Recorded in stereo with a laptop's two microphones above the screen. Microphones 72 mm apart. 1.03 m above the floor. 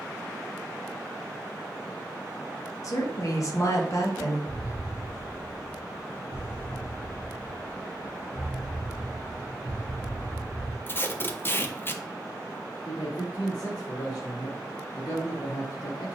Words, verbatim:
Certainly he smiled back and you get fifteen cents for restroom. The government would have to take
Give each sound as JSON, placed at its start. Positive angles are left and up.
{"t": 2.8, "sound": "a woman speaking", "side_deg": 50, "distance_m": 0.9}
{"t": 4.5, "sound": "an explosion", "side_deg": -20, "distance_m": 1.2}
{"t": 10.9, "sound": "tape being pulled", "side_deg": 30, "distance_m": 0.6}
{"t": 12.8, "sound": "a man speaking", "side_deg": 80, "distance_m": 1.7}